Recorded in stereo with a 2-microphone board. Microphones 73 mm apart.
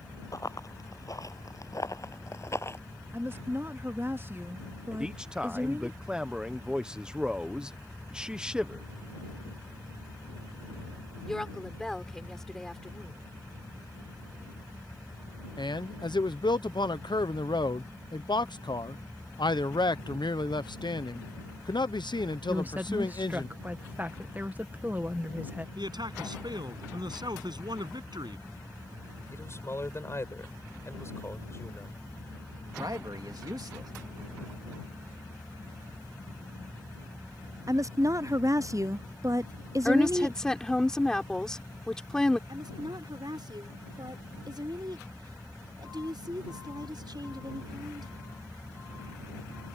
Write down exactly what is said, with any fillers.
I must not harass you, but each time the clamoring voices rose, she shivered. Your uncle and Belle came yesterday afternoon. And, as it was built upon a curve in the road, a boxcar, either wrecked or merely left standing, could not be seen until the pursuing engine... struck by the fact that there was a pillow under his head. The attack has failed, and the South has won a victory. Even smaller than either, and was called Juno. Bribery is useless. I must not harass you, but is there Ernest any... had sent home some apples, which plainly... I must not harass you, but is there any... Do you see the slightest change of any kind?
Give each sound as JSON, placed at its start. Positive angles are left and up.
{"t": 0.3, "sound": "running footsteps", "side_deg": 50}
{"t": 3.1, "sound": "a woman speaking", "side_deg": -35}
{"t": 4.9, "sound": "a man speaking", "side_deg": -10}
{"t": 11.3, "sound": "a woman speaking", "side_deg": 5}
{"t": 15.6, "sound": "a man speaking", "side_deg": 85}
{"t": 22.5, "sound": "a woman speaking", "side_deg": -25}
{"t": 25.8, "sound": "a man speaking", "side_deg": -70}
{"t": 29.3, "sound": "a man speaking", "side_deg": 40}
{"t": 32.8, "sound": "a man speaking", "side_deg": -65}
{"t": 37.7, "sound": "a woman speaking", "side_deg": -45}
{"t": 39.9, "sound": "a woman speaking", "side_deg": 10}
{"t": 42.5, "sound": "a woman speaking", "side_deg": -75}